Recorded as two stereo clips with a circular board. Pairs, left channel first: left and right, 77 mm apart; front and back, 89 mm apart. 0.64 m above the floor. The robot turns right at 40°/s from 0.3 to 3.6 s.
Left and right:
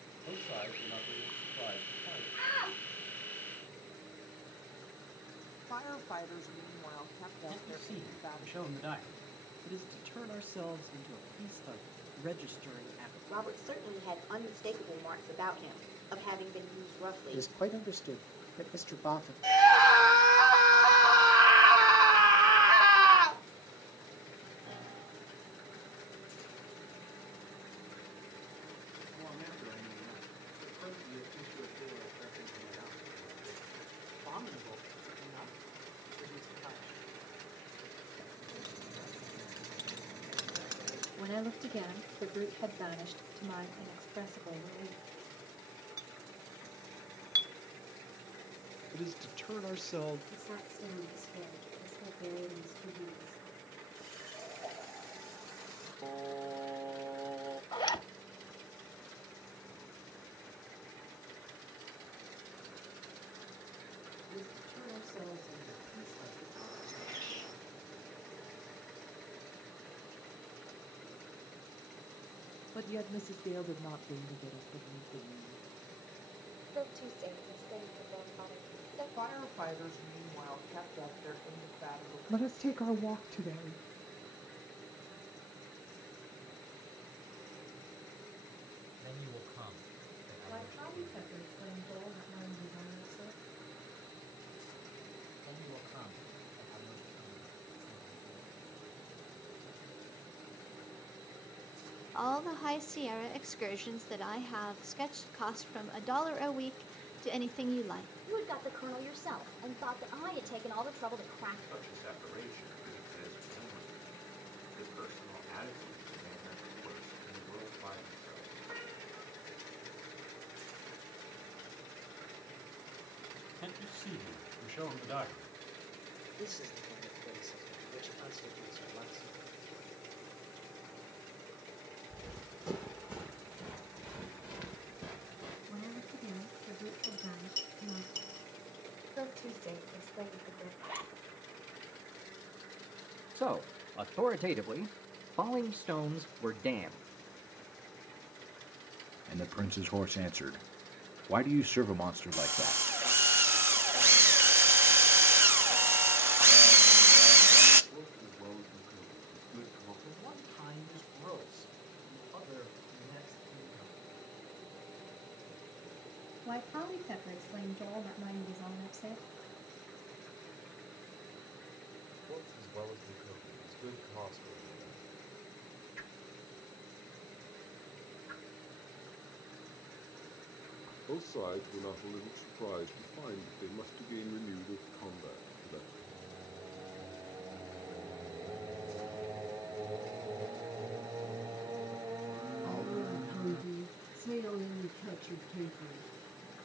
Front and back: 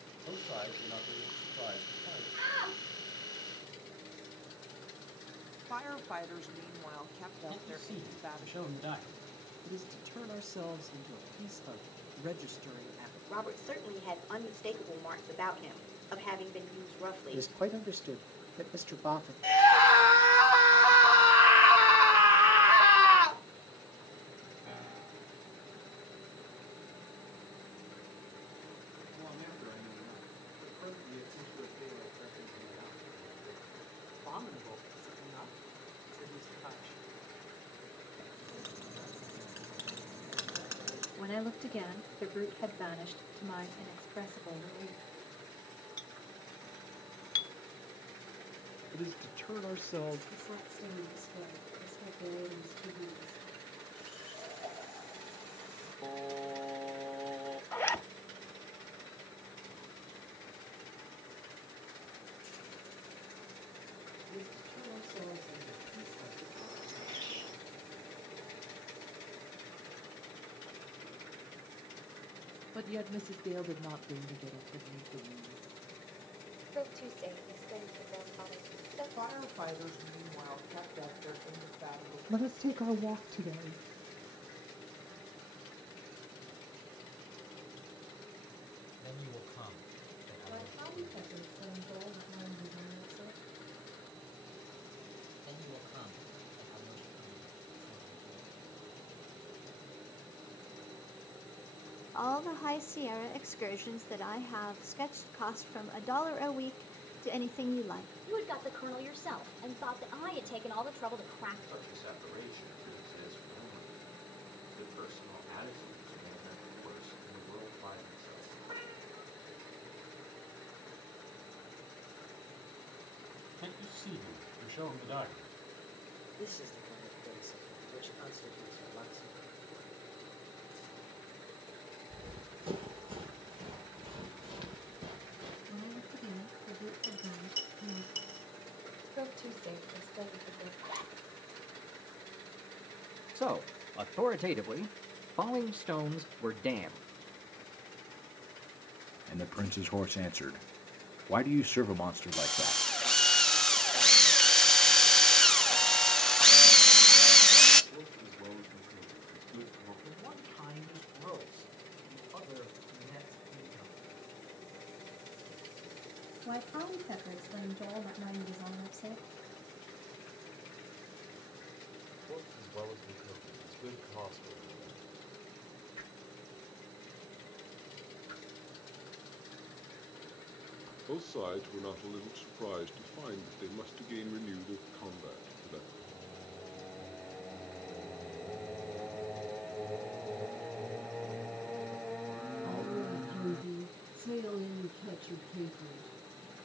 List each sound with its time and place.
0.2 s a man speaking: 70° left, 4 m; by 2.2 s 145° left, 4 m
2.3 s a shout: 145° left, 3 m; by 2.8 s 165° left, 3 m
5.7 s a woman speaking: 95° left, 0.7 m
7.5 s a man speaking: 160° right, 3.5 m
9.7 s a man speaking: 145° right, 1.1 m
13.3 s a woman speaking: 80° right, 2 m
17.3 s a man speaking: 125° left, 0.9 m
19.4 s a scream: 120° right, 3 m
24.7 s a piano: 105° right, 3 m
29.1 s a man speaking: 140° right, 5 m
34.0 s a woman speaking: 95° right, 2.5 m
38.2 s writing: 125° right, 1.3 m
41.2 s a woman speaking: 75° right, 1.6 m
46.0 s a clink: 45° right, 0.9 m
48.9 s a man speaking: 5° left, 0.9 m
50.3 s a woman speaking: 140° right, 7 m
54.0 s a running tap: 140° right, 6 m
56.0 s singing: 100° right, 0.7 m
57.7 s a zipper: 65° left, 0.7 m
64.3 s a man speaking: 135° right, 5.5 m
66.5 s a bird: 135° right, 7 m
72.8 s a woman speaking: 110° left, 0.9 m
76.8 s a woman speaking: 95° right, 2.5 m
79.2 s a woman speaking: 130° right, 3.5 m
82.3 s a woman speaking: 170° left, 1.0 m
89.0 s a man speaking: 50° right, 2 m
90.5 s a woman speaking: 155° right, 3.5 m
95.4 s a man speaking: 135° right, 2.5 m
102.1 s a woman speaking: 15° left, 0.7 m
108.3 s a woman speaking: 110° right, 2.5 m
111.7 s a man speaking: 140° right, 5 m
118.6 s a cat meowing: 135° right, 6.5 m
123.6 s a man speaking: 160° right, 3.5 m
126.4 s a man speaking: 70° right, 1.6 m
132.1 s running footsteps: 175° right, 1.7 m; by 135.6 s 160° right, 3.5 m
135.7 s a woman speaking: 150° right, 6 m
137.0 s a dropped coin: 120° right, 3.5 m
139.2 s a woman speaking: 145° right, 3 m
140.8 s a zipper: 155° right, 1.7 m
143.3 s a man speaking: 125° right, 0.7 m
149.3 s a man speaking: 50° right, 0.6 m
152.3 s a drill: 75° right, 0.5 m
157.9 s a man speaking: 140° right, 4.5 m
160.0 s a man speaking: 105° right, 3 m
166.4 s a woman speaking: 135° right, 3.5 m
172.3 s a man speaking: 100° right, 2.5 m
176.0 s a whoosh: 150° right, 5.5 m
181.1 s a man speaking: 90° left, 0.8 m
186.0 s singing: 90° right, 0.5 m
192.6 s a woman speaking: 155° right, 6.5 m